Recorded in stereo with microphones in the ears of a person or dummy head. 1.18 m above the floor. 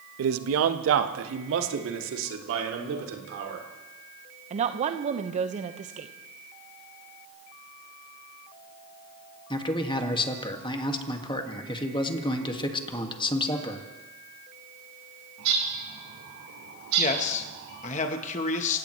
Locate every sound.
0.2 s a man speaking: 85° right, 1.0 m; by 3.7 s 70° right (ahead or behind), 3 m
4.5 s a woman speaking: 35° right (ahead or behind), 1.2 m
9.5 s a man speaking: 20° left (ahead or behind), 1.9 m
15.4 s a bird: 80° right, 8.5 m
17.0 s a man speaking: 35° left (ahead or behind), 1.1 m